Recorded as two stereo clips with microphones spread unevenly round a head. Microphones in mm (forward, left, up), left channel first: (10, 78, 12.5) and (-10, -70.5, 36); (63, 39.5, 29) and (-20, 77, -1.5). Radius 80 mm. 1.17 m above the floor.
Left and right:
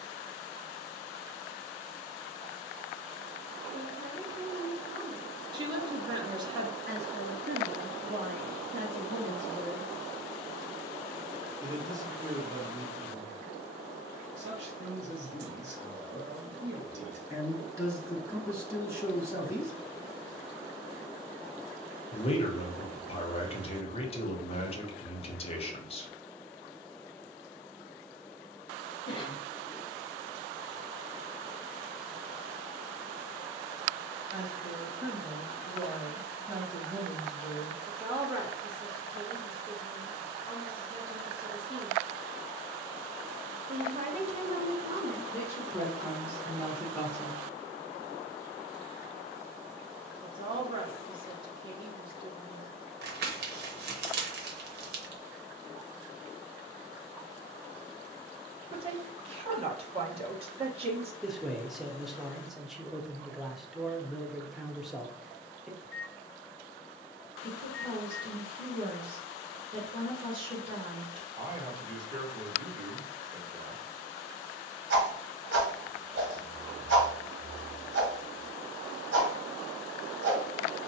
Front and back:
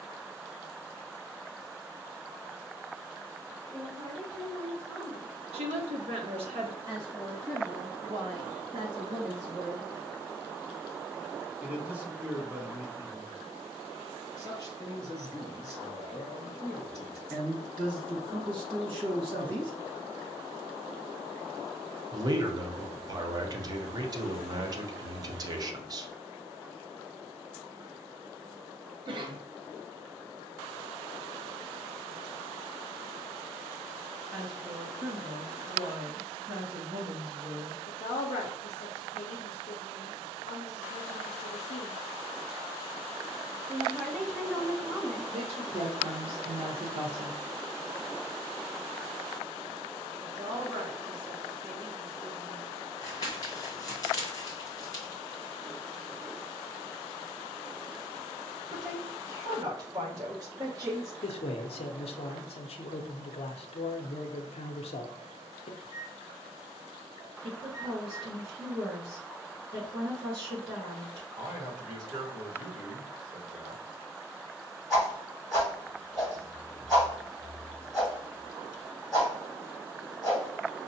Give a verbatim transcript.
She lived with Ventnor's head. As for Goodwin, why, that's a woman's word. It disapproved of everything. Such things as these, however, are cruelties. And does the compass still show southeast? Later known, Pyrac contained a great deal of magic and incantations. As for Goodwin, why, that's a woman's word. It's all right, he said to Katie, who stood near him, almost as much interested as he. Then try they turned on the comet. Mixed with breadcrumbs and melted butter. It's all right, he said to Katie, who stood near him. But I cannot find out. That Jane's this way, said Miss Lawrence, and she opened the glass door and Mildred found herself. He proposed in a few words that one of us should die. I have to be as careful as you do, said Jack.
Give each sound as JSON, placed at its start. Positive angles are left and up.
{"t": 3.7, "sound": "a woman speaking", "azimuth_deg": -130, "distance_m": 2.0}
{"t": 5.5, "sound": "a woman speaking", "azimuth_deg": -160, "distance_m": 0.8}
{"t": 6.9, "sound": "a woman speaking", "azimuth_deg": -145, "distance_m": 1.1}
{"t": 11.6, "sound": "a man speaking", "azimuth_deg": -165, "distance_m": 0.8}
{"t": 14.4, "sound": "a man speaking", "azimuth_deg": -115, "distance_m": 1.5}
{"t": 17.3, "sound": "a man speaking", "azimuth_deg": -175, "distance_m": 1.4}
{"t": 22.1, "sound": "a man speaking", "azimuth_deg": 125, "distance_m": 0.8}
{"t": 29.1, "sound": "a cough", "azimuth_deg": 140, "distance_m": 0.9}
{"t": 34.3, "sound": "a woman speaking", "azimuth_deg": -165, "distance_m": 1.6}
{"t": 37.9, "sound": "a woman speaking", "azimuth_deg": -25, "distance_m": 0.6}
{"t": 43.7, "sound": "a woman speaking", "azimuth_deg": -140, "distance_m": 0.9}
{"t": 45.3, "sound": "a woman speaking", "azimuth_deg": 180, "distance_m": 1.0}
{"t": 50.2, "sound": "a woman speaking", "azimuth_deg": -160, "distance_m": 0.9}
{"t": 53.0, "sound": "crumpling", "azimuth_deg": -95, "distance_m": 0.9}
{"t": 58.7, "sound": "a woman speaking", "azimuth_deg": -150, "distance_m": 1.0}
{"t": 61.2, "sound": "a man speaking", "azimuth_deg": -10, "distance_m": 0.6}
{"t": 65.8, "sound": "a microwave", "azimuth_deg": -165, "distance_m": 1.3}
{"t": 67.4, "sound": "a woman speaking", "azimuth_deg": -160, "distance_m": 1.5}
{"t": 71.4, "sound": "a man speaking", "azimuth_deg": -160, "distance_m": 1.4}
{"t": 74.9, "sound": "a whoosh", "azimuth_deg": -115, "distance_m": 1.4}